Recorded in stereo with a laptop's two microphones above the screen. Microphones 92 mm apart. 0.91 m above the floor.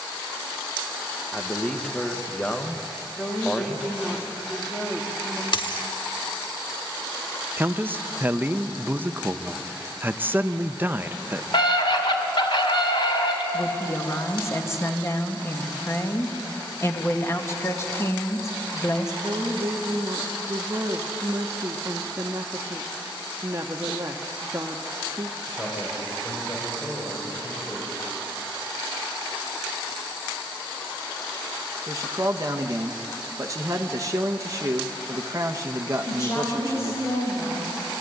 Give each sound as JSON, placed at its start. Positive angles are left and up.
{"t": 1.3, "sound": "a man speaking", "side_deg": 10, "distance_m": 1.0}
{"t": 3.2, "sound": "a woman speaking", "side_deg": 5, "distance_m": 2.0}
{"t": 5.5, "sound": "a dropped coin", "side_deg": 60, "distance_m": 0.9}
{"t": 7.6, "sound": "a man speaking", "side_deg": -20, "distance_m": 0.5}
{"t": 11.5, "sound": "a scream", "side_deg": 60, "distance_m": 2.5}
{"t": 13.5, "sound": "a woman speaking", "side_deg": 30, "distance_m": 1.3}
{"t": 19.2, "sound": "a woman speaking", "side_deg": -30, "distance_m": 1.2}
{"t": 25.5, "sound": "a man speaking", "side_deg": 10, "distance_m": 4.5}
{"t": 31.9, "sound": "a man speaking", "side_deg": -35, "distance_m": 0.9}
{"t": 36.1, "sound": "a woman speaking", "side_deg": 30, "distance_m": 5.5}